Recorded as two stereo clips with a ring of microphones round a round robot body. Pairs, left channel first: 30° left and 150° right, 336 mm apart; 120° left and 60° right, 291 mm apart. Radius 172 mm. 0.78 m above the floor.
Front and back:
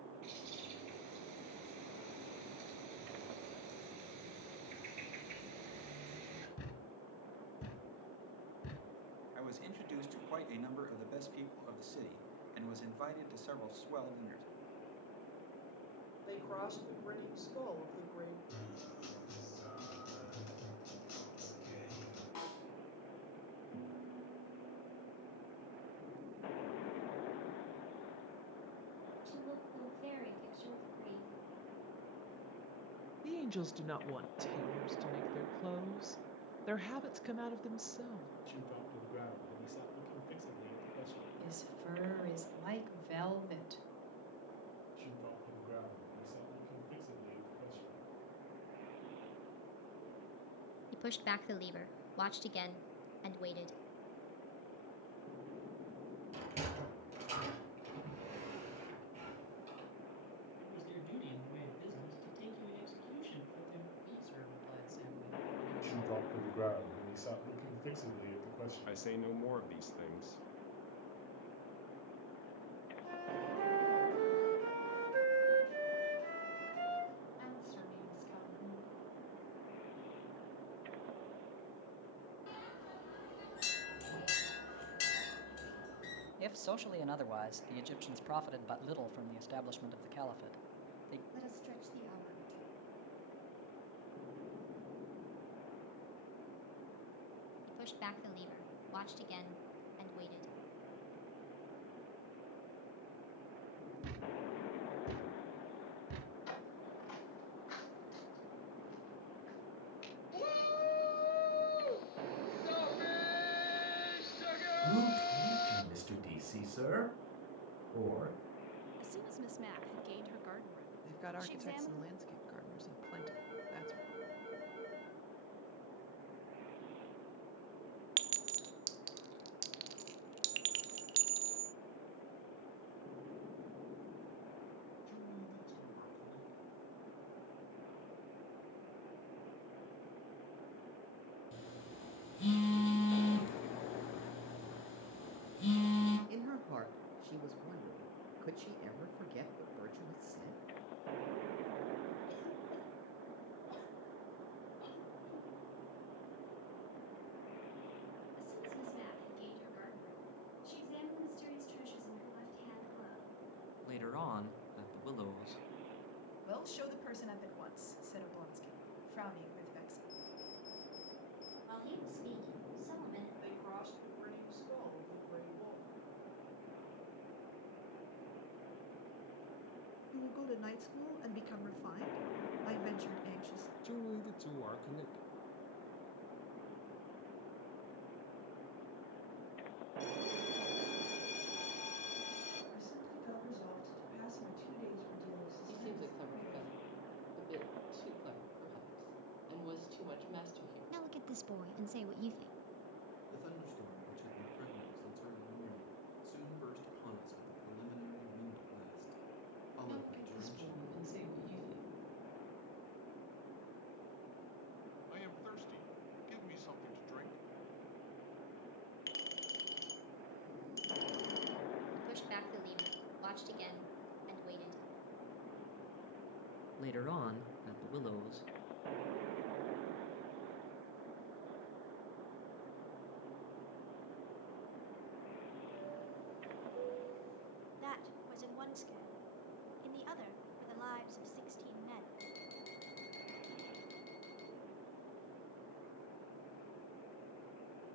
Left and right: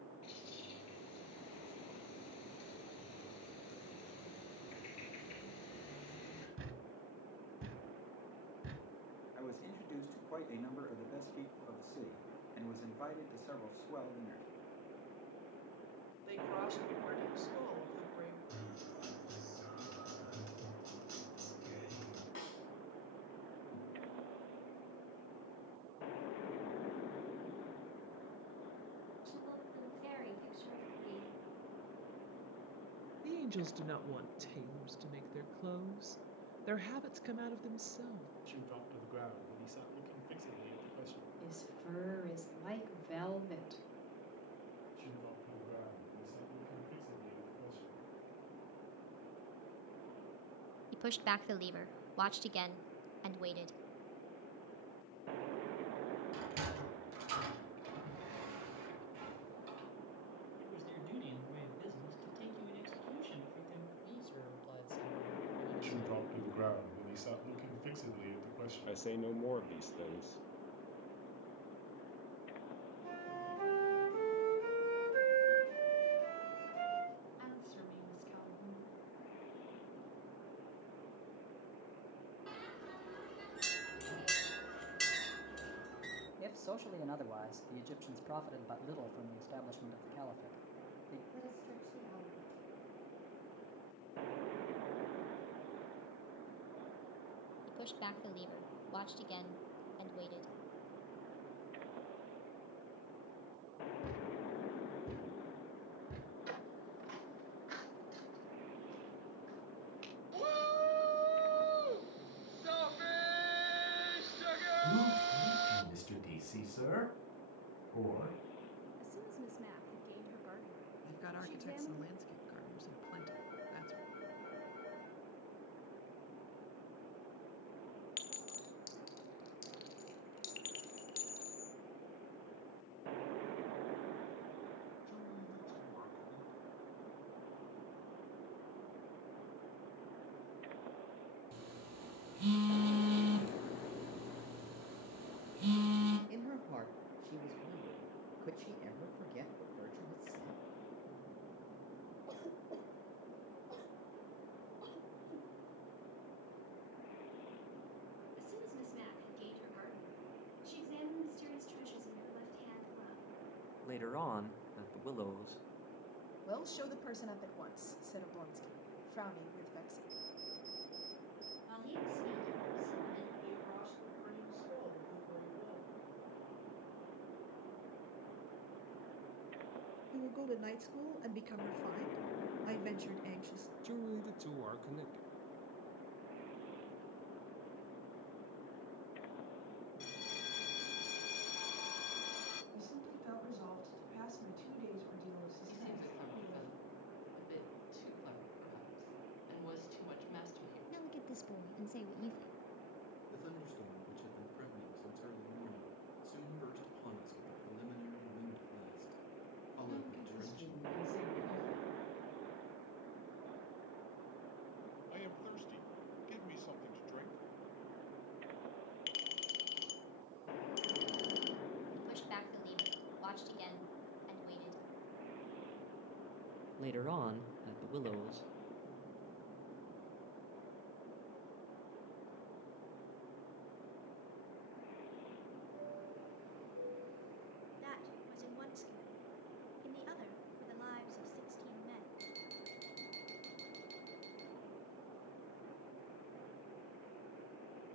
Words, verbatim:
I was introduced to quite a number of the best people of the city, and was invited to several swell dinners. They crossed the word in the skull of the grave. She looked like a fairy picture of Queen. The angels do not want tailors to make their clothes. Their habits come out of themselves. She dropped to the ground, and he sat looking fixedly at the question. His fur is like velvet. She dropped to the ground, and he sat looking fixedly at the question. He pushed back the lever, watched again, and waited. It was their duty in the way of business to take you in execution for them. Me, sir, replied Samuel. She dropped to the ground, and he sat looking fixedly at the question. I say no more of these things. Answer me, Miss Calhoun. If socially and otherwise, the Egyptians profited but little from the establishment of the caliphate. They... Let us stretch the hour or two. He pushed back the lever, watched again, and waited. Mister Deasy, sir? Or? As soon as Miss Mapp had gained her garden room, you've got architects examined... and landscape gardeners in plenty. That's right. Do you really need to do marketing? In her heart, she was wondering, could she ever forget what Virgil had said? As soon as Miss Mapp had gained her garden room, she examined the mysterious treasures in her left-hand glove. Later on, at the Willows... Well, show the person up at once, said Oblonsky, frowning with vexing. While he was speaking, Solomon... They crossed the grinning skull of the grey wolf. You will go to night school and become refined? I ventured anxiously. Truly, the two are connected. I simply felt resolved to pass my two days' ordeal of suspense. He seems a clever fellow. A bit too clever, perhaps. And was too much master here. Now look at this boy and say what you think. The thunderstorm, which had been threatening since early morning, soon burst upon us with a preliminary wind blast, followed now by look at drenching... this boy and say what you think. I am thirsty. Give me something to drink. He pushed back the lever, watched again, and waited. Later on, at the Willows... That was in one scale. In the other were the lives of sixteen men.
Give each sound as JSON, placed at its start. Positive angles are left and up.
{"t": 0.2, "sound": "a bird", "azimuth_deg": 170, "distance_m": 3.0}
{"t": 6.6, "sound": "a thud", "azimuth_deg": -15, "distance_m": 1.1}
{"t": 9.3, "sound": "a man speaking", "azimuth_deg": -160, "distance_m": 1.8}
{"t": 16.3, "sound": "a woman speaking", "azimuth_deg": -50, "distance_m": 3.0}
{"t": 18.5, "sound": "a guitar", "azimuth_deg": -20, "distance_m": 7.5}
{"t": 22.4, "sound": "a snare drum", "azimuth_deg": 70, "distance_m": 5.0}
{"t": 23.7, "sound": "a guitar", "azimuth_deg": 145, "distance_m": 1.7}
{"t": 29.2, "sound": "a woman speaking", "azimuth_deg": -80, "distance_m": 6.5}
{"t": 33.2, "sound": "a woman speaking", "azimuth_deg": -65, "distance_m": 0.9}
{"t": 38.5, "sound": "a man speaking", "azimuth_deg": -30, "distance_m": 2.5}
{"t": 41.4, "sound": "a woman speaking", "azimuth_deg": -150, "distance_m": 2.0}
{"t": 45.0, "sound": "a man speaking", "azimuth_deg": -105, "distance_m": 3.0}
{"t": 50.9, "sound": "a woman speaking", "azimuth_deg": -25, "distance_m": 0.8}
{"t": 56.3, "sound": "a sliding door", "azimuth_deg": -80, "distance_m": 6.0}
{"t": 60.6, "sound": "a man speaking", "azimuth_deg": -10, "distance_m": 7.0}
{"t": 64.0, "sound": "a man speaking", "azimuth_deg": 45, "distance_m": 3.0}
{"t": 65.8, "sound": "a man speaking", "azimuth_deg": -50, "distance_m": 4.0}
{"t": 68.9, "sound": "a man speaking", "azimuth_deg": 50, "distance_m": 0.8}
{"t": 73.0, "sound": "a flute", "azimuth_deg": -100, "distance_m": 6.0}
{"t": 77.4, "sound": "a woman speaking", "azimuth_deg": 85, "distance_m": 7.5}
{"t": 82.5, "sound": "a bell", "azimuth_deg": 30, "distance_m": 5.5}
{"t": 86.4, "sound": "a man speaking", "azimuth_deg": -140, "distance_m": 1.0}
{"t": 91.3, "sound": "a woman speaking", "azimuth_deg": -145, "distance_m": 1.5}
{"t": 97.7, "sound": "a woman speaking", "azimuth_deg": 50, "distance_m": 1.3}
{"t": 104.0, "sound": "a thud", "azimuth_deg": -125, "distance_m": 0.6}
{"t": 106.5, "sound": "footsteps", "azimuth_deg": -5, "distance_m": 8.0}
{"t": 110.3, "sound": "a shout", "azimuth_deg": -25, "distance_m": 1.4}
{"t": 114.8, "sound": "a man speaking", "azimuth_deg": 155, "distance_m": 5.0}
{"t": 119.0, "sound": "a woman speaking", "azimuth_deg": -140, "distance_m": 0.7}
{"t": 121.0, "sound": "a woman speaking", "azimuth_deg": 120, "distance_m": 0.8}
{"t": 123.0, "sound": "a phone ringing", "azimuth_deg": 145, "distance_m": 5.0}
{"t": 128.2, "sound": "a clink", "azimuth_deg": -175, "distance_m": 0.7}
{"t": 135.1, "sound": "a man speaking", "azimuth_deg": 90, "distance_m": 7.5}
{"t": 141.5, "sound": "a phone buzzing", "azimuth_deg": -25, "distance_m": 4.0}
{"t": 146.3, "sound": "a man speaking", "azimuth_deg": -115, "distance_m": 1.0}
{"t": 152.3, "sound": "a cough", "azimuth_deg": 20, "distance_m": 5.0}
{"t": 158.4, "sound": "a woman speaking", "azimuth_deg": -20, "distance_m": 7.0}
{"t": 163.8, "sound": "a man speaking", "azimuth_deg": 40, "distance_m": 1.3}
{"t": 166.5, "sound": "a woman speaking", "azimuth_deg": 45, "distance_m": 1.9}
{"t": 170.1, "sound": "an alarm clock", "azimuth_deg": -25, "distance_m": 5.0}
{"t": 171.7, "sound": "a woman speaking", "azimuth_deg": -110, "distance_m": 5.5}
{"t": 173.4, "sound": "a woman speaking", "azimuth_deg": -130, "distance_m": 4.5}
{"t": 180.1, "sound": "a woman speaking", "azimuth_deg": -10, "distance_m": 1.1}
{"t": 183.8, "sound": "a man speaking", "azimuth_deg": -25, "distance_m": 0.6}
{"t": 190.0, "sound": "a bell", "azimuth_deg": 100, "distance_m": 0.9}
{"t": 192.7, "sound": "a woman speaking", "azimuth_deg": -35, "distance_m": 5.5}
{"t": 195.7, "sound": "a woman speaking", "azimuth_deg": 135, "distance_m": 3.0}
{"t": 200.9, "sound": "a woman speaking", "azimuth_deg": 175, "distance_m": 0.7}
{"t": 203.3, "sound": "a man speaking", "azimuth_deg": 75, "distance_m": 2.0}
{"t": 209.9, "sound": "a woman speaking", "azimuth_deg": -175, "distance_m": 6.0}
{"t": 215.1, "sound": "a man speaking", "azimuth_deg": 55, "distance_m": 1.4}
{"t": 219.1, "sound": "a clink", "azimuth_deg": 110, "distance_m": 0.8}
{"t": 222.0, "sound": "a woman speaking", "azimuth_deg": 145, "distance_m": 2.5}
{"t": 226.8, "sound": "a man speaking", "azimuth_deg": -5, "distance_m": 0.9}
{"t": 235.7, "sound": "a chime", "azimuth_deg": 155, "distance_m": 5.5}
{"t": 237.8, "sound": "a woman speaking", "azimuth_deg": -115, "distance_m": 1.5}
{"t": 242.2, "sound": "tapping", "azimuth_deg": -25, "distance_m": 4.0}